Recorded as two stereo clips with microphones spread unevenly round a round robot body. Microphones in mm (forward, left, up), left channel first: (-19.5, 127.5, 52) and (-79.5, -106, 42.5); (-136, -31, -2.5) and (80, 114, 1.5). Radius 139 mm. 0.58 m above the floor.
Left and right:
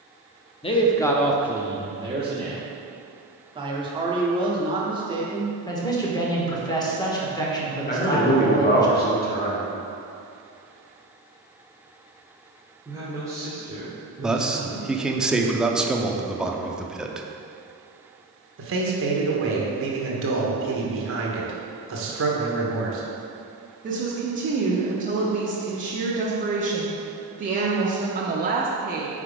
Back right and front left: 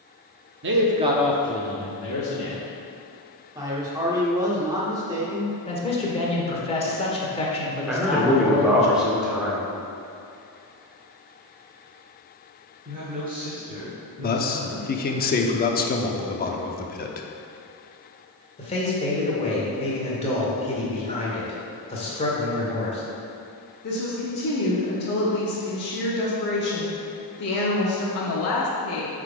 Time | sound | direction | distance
0.6 | a man speaking | 15° left | 0.9 m
3.5 | a man speaking | 40° right | 1.2 m
5.7 | a man speaking | 150° left | 1.7 m
7.9 | a man speaking | 120° left | 1.9 m
12.8 | a man speaking | 25° right | 1.5 m
14.2 | a man speaking | 170° left | 0.8 m
18.6 | a man speaking | 80° right | 1.6 m
23.8 | a woman speaking | 135° right | 1.2 m
28.1 | a woman speaking | 150° right | 0.9 m